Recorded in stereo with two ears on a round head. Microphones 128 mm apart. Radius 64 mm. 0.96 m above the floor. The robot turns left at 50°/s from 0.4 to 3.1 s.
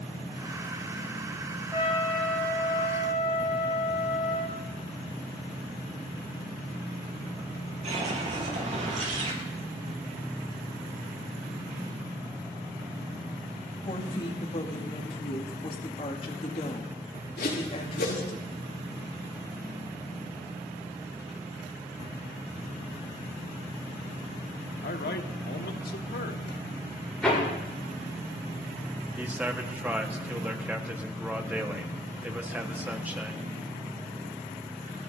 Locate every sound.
1.7 s a trumpet: 155° right, 8.5 m; by 4.6 s 135° left, 8.5 m
7.8 s a whoosh: 50° right (ahead or behind), 4.5 m
13.8 s a woman speaking: 40° left (ahead or behind), 2 m
17.4 s a whoosh: 75° left (ahead or behind), 5.5 m
24.8 s a man speaking: 80° left, 1.6 m
27.2 s hammering: 5° left (ahead or behind), 7.5 m
29.2 s a man speaking: 15° right (ahead or behind), 1.4 m